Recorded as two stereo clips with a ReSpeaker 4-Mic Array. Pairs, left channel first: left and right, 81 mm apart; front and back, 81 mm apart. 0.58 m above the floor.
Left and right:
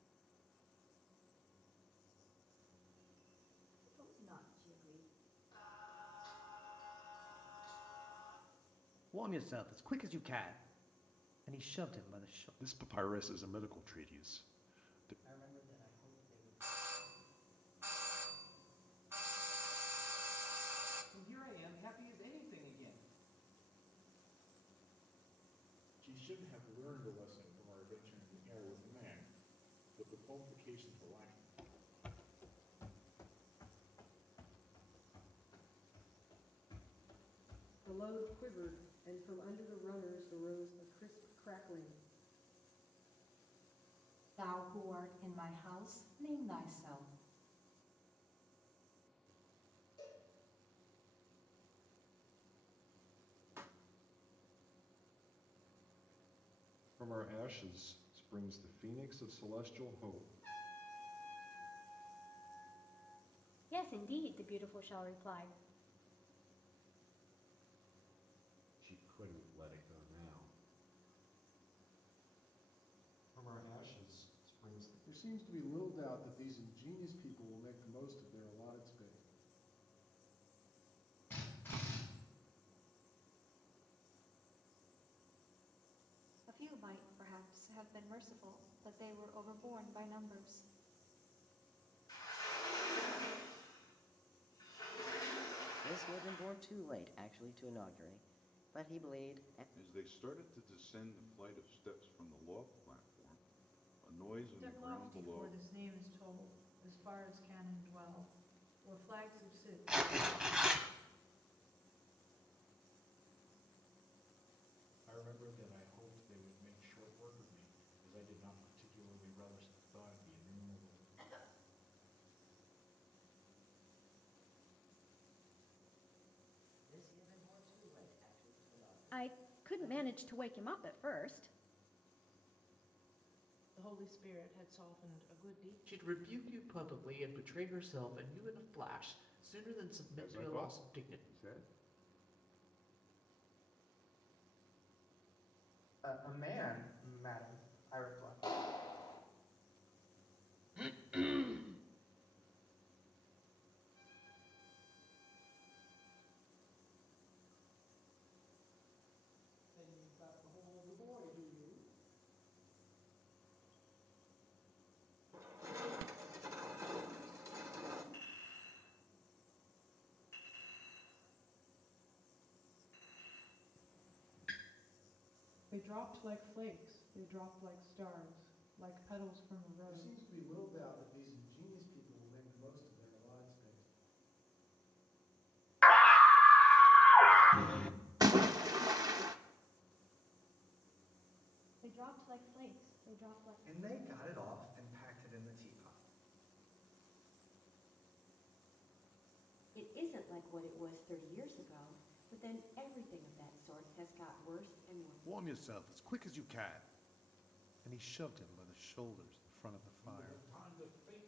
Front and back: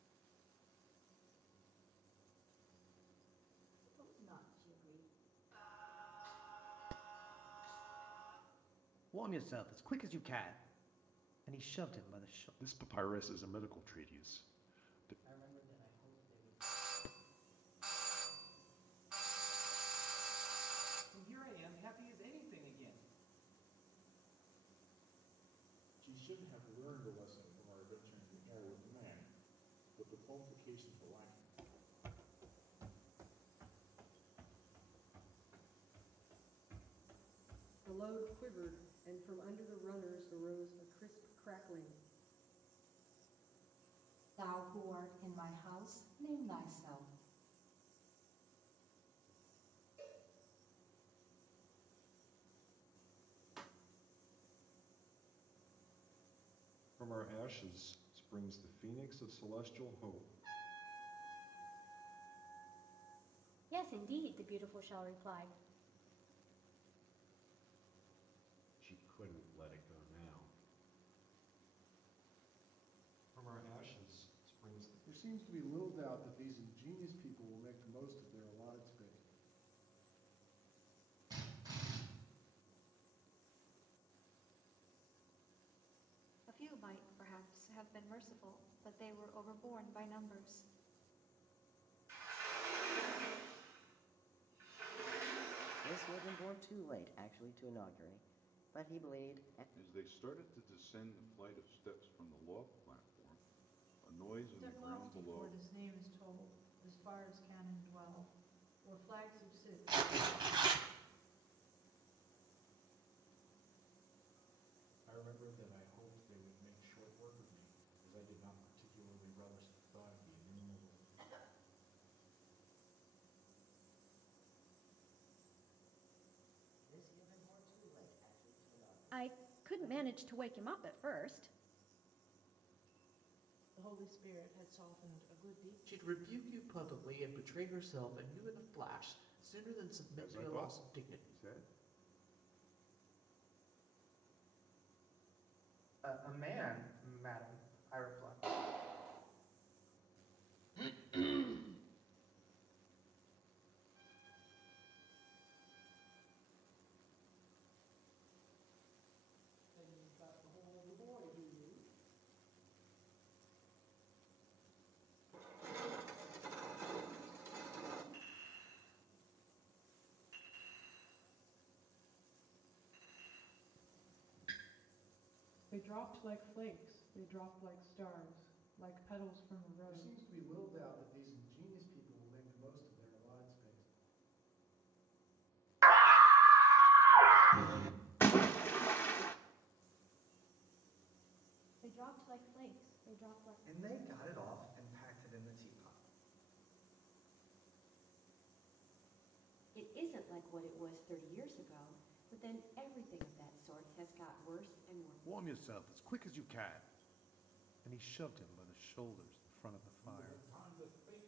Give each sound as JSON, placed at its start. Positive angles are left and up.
{"t": 3.7, "sound": "a woman speaking", "azimuth_deg": -150, "distance_m": 7.5}
{"t": 5.5, "sound": "singing", "azimuth_deg": 115, "distance_m": 4.0}
{"t": 9.1, "sound": "a man speaking", "azimuth_deg": -40, "distance_m": 0.7}
{"t": 12.6, "sound": "a man speaking", "azimuth_deg": -30, "distance_m": 0.6}
{"t": 15.2, "sound": "a man speaking", "azimuth_deg": -175, "distance_m": 3.5}
{"t": 16.6, "sound": "a doorbell", "azimuth_deg": -110, "distance_m": 1.1}
{"t": 21.1, "sound": "a man speaking", "azimuth_deg": 135, "distance_m": 3.0}
{"t": 26.0, "sound": "a man speaking", "azimuth_deg": -160, "distance_m": 8.0}
{"t": 31.6, "sound": "running footsteps", "azimuth_deg": -140, "distance_m": 0.6}
{"t": 37.9, "sound": "a woman speaking", "azimuth_deg": 105, "distance_m": 1.2}
{"t": 44.4, "sound": "a woman speaking", "azimuth_deg": -165, "distance_m": 3.5}
{"t": 50.0, "sound": "a cowbell", "azimuth_deg": 120, "distance_m": 9.0}
{"t": 53.6, "sound": "a pop", "azimuth_deg": -95, "distance_m": 0.6}
{"t": 57.0, "sound": "a man speaking", "azimuth_deg": -65, "distance_m": 1.2}
{"t": 60.4, "sound": "a trumpet", "azimuth_deg": 155, "distance_m": 8.0}
{"t": 63.7, "sound": "a woman speaking", "azimuth_deg": 140, "distance_m": 1.0}
{"t": 68.8, "sound": "a man speaking", "azimuth_deg": -80, "distance_m": 1.4}
{"t": 73.3, "sound": "a man speaking", "azimuth_deg": 100, "distance_m": 3.5}
{"t": 75.1, "sound": "a man speaking", "azimuth_deg": 125, "distance_m": 2.5}
{"t": 81.3, "sound": "a drill", "azimuth_deg": 155, "distance_m": 5.5}
{"t": 86.5, "sound": "a woman speaking", "azimuth_deg": -75, "distance_m": 1.8}
{"t": 92.1, "sound": "a sliding door", "azimuth_deg": 125, "distance_m": 8.5}
{"t": 95.8, "sound": "a man speaking", "azimuth_deg": 10, "distance_m": 0.7}
{"t": 99.8, "sound": "a man speaking", "azimuth_deg": 20, "distance_m": 0.9}
{"t": 104.6, "sound": "a woman speaking", "azimuth_deg": -150, "distance_m": 5.0}
{"t": 109.9, "sound": "tearing paper", "azimuth_deg": -170, "distance_m": 1.5}
{"t": 115.1, "sound": "a man speaking", "azimuth_deg": -175, "distance_m": 4.0}
{"t": 121.2, "sound": "a cough", "azimuth_deg": 175, "distance_m": 8.0}
{"t": 126.9, "sound": "a man speaking", "azimuth_deg": 180, "distance_m": 9.0}
{"t": 129.1, "sound": "a woman speaking", "azimuth_deg": 125, "distance_m": 0.6}
{"t": 133.8, "sound": "a woman speaking", "azimuth_deg": 175, "distance_m": 1.8}
{"t": 135.9, "sound": "a woman speaking", "azimuth_deg": -160, "distance_m": 1.8}
{"t": 140.2, "sound": "a man speaking", "azimuth_deg": 50, "distance_m": 0.9}
{"t": 146.0, "sound": "a man speaking", "azimuth_deg": 115, "distance_m": 3.0}
{"t": 148.4, "sound": "a clap", "azimuth_deg": 110, "distance_m": 2.5}
{"t": 150.8, "sound": "throat clearing", "azimuth_deg": -15, "distance_m": 1.0}
{"t": 153.9, "sound": "a trumpet", "azimuth_deg": 135, "distance_m": 5.5}
{"t": 159.7, "sound": "a woman speaking", "azimuth_deg": 145, "distance_m": 6.0}
{"t": 165.3, "sound": "crushing", "azimuth_deg": -130, "distance_m": 1.8}
{"t": 168.1, "sound": "a clink", "azimuth_deg": 145, "distance_m": 7.0}
{"t": 173.8, "sound": "a squeak", "azimuth_deg": 170, "distance_m": 2.5}
{"t": 175.7, "sound": "a woman speaking", "azimuth_deg": -45, "distance_m": 1.6}
{"t": 179.9, "sound": "a man speaking", "azimuth_deg": 140, "distance_m": 6.0}
{"t": 185.8, "sound": "a scream", "azimuth_deg": 160, "distance_m": 1.0}
{"t": 188.2, "sound": "a splash", "azimuth_deg": -60, "distance_m": 0.6}
{"t": 191.8, "sound": "a woman speaking", "azimuth_deg": -130, "distance_m": 3.0}
{"t": 193.7, "sound": "a man speaking", "azimuth_deg": -145, "distance_m": 5.0}
{"t": 199.8, "sound": "a woman speaking", "azimuth_deg": 55, "distance_m": 1.5}
{"t": 205.2, "sound": "a man speaking", "azimuth_deg": 0, "distance_m": 0.6}
{"t": 210.0, "sound": "a man speaking", "azimuth_deg": 170, "distance_m": 2.5}